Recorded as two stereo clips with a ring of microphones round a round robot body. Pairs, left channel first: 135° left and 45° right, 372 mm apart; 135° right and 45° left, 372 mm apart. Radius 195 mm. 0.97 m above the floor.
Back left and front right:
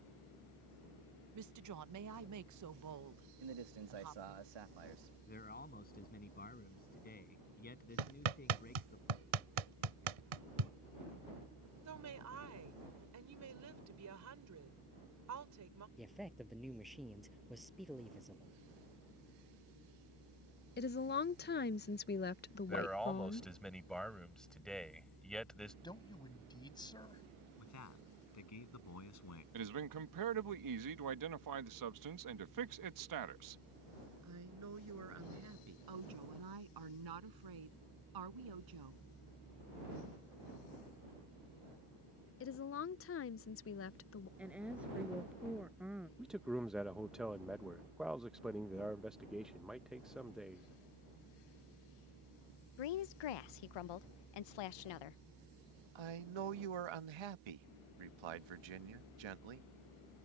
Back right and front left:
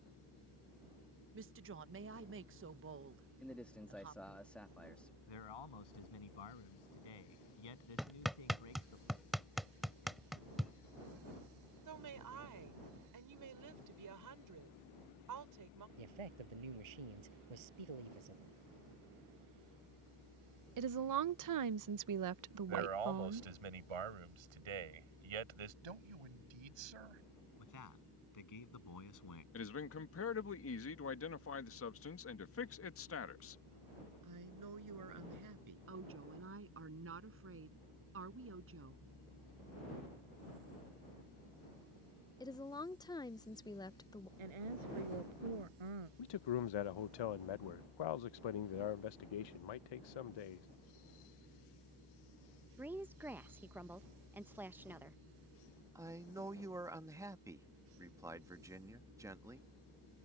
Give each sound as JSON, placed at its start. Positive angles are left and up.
{"t": 1.3, "sound": "a woman speaking", "azimuth_deg": -10}
{"t": 3.4, "sound": "a man speaking", "azimuth_deg": -50}
{"t": 5.3, "sound": "a man speaking", "azimuth_deg": -160}
{"t": 8.0, "sound": "hammering", "azimuth_deg": -45}
{"t": 11.8, "sound": "a woman speaking", "azimuth_deg": 5}
{"t": 16.0, "sound": "a man speaking", "azimuth_deg": 45}
{"t": 20.8, "sound": "a woman speaking", "azimuth_deg": 75}
{"t": 22.7, "sound": "a man speaking", "azimuth_deg": 45}
{"t": 25.8, "sound": "a man speaking", "azimuth_deg": 55}
{"t": 27.6, "sound": "a man speaking", "azimuth_deg": -175}
{"t": 29.5, "sound": "a man speaking", "azimuth_deg": -80}
{"t": 34.2, "sound": "a man speaking", "azimuth_deg": 5}
{"t": 35.9, "sound": "a woman speaking", "azimuth_deg": -15}
{"t": 42.4, "sound": "a woman speaking", "azimuth_deg": 155}
{"t": 44.4, "sound": "a woman speaking", "azimuth_deg": 40}
{"t": 46.2, "sound": "a man speaking", "azimuth_deg": -135}
{"t": 52.8, "sound": "a woman speaking", "azimuth_deg": 130}
{"t": 56.0, "sound": "a man speaking", "azimuth_deg": -35}